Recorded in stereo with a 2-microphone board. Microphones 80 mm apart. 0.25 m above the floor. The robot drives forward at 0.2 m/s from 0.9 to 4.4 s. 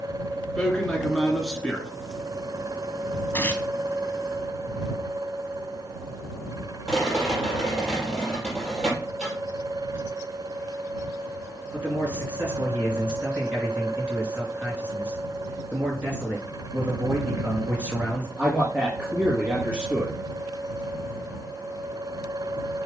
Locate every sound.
0.6 s a man speaking: centre (ahead or behind), 3 m
3.3 s tearing paper: 25° left (ahead or behind), 0.9 m
6.9 s a rattle: centre (ahead or behind), 4 m
11.7 s a man speaking: 15° right (ahead or behind), 4 m
18.4 s a man speaking: 20° right (ahead or behind), 3.5 m